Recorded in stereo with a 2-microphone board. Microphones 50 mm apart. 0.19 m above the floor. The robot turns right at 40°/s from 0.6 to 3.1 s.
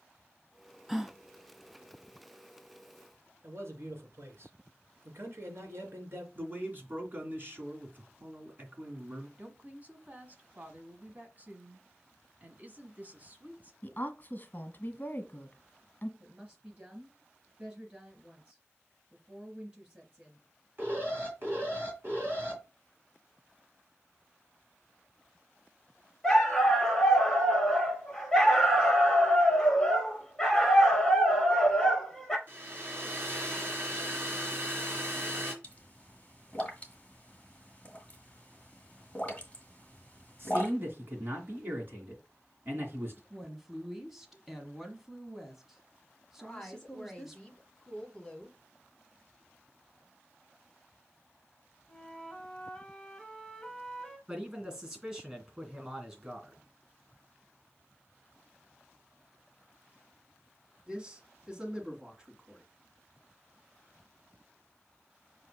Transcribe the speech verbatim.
It was a beautiful place. The country had not yet been dead. The waves broke on this shore with the hollow, echoing murmur. Don't cling so fast. Father will be back soon. And isn't this a sweet... The ox was found to be very good. And it must be done. Better done at once, before winter sets in. Seeing that he could not be irritated, and that he was... One flew east, and one flew west. So I suppose were a this... deep, cool blue. But even the suspicion had put him on his guard. This is a LibriVox recording.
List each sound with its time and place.
0.9 s a gasp: 5° right (ahead or behind), 0.6 m; by 1.1 s 10° right (ahead or behind), 0.6 m
3.4 s a man speaking: 60° right (ahead or behind), 2 m
6.3 s a man speaking: 40° right (ahead or behind), 2.5 m
9.4 s a woman speaking: 35° right (ahead or behind), 1.5 m
13.8 s a woman speaking: 40° left (ahead or behind), 1.4 m
16.2 s a woman speaking: 25° right (ahead or behind), 3 m
20.8 s an alarm: 45° right (ahead or behind), 3.5 m
26.2 s a dog barking: 10° left (ahead or behind), 1.4 m
32.5 s a hair dryer: 40° right (ahead or behind), 2.5 m
35.6 s a pop: 25° left (ahead or behind), 1.8 m
40.4 s a man speaking: 45° right (ahead or behind), 1.9 m
43.3 s a woman speaking: 5° right (ahead or behind), 1.3 m
46.4 s a woman speaking: 15° left (ahead or behind), 1.3 m
51.9 s a flute: 15° left (ahead or behind), 1.2 m
54.3 s a man speaking: 15° right (ahead or behind), 2.5 m
60.9 s a man speaking: 15° right (ahead or behind), 1.9 m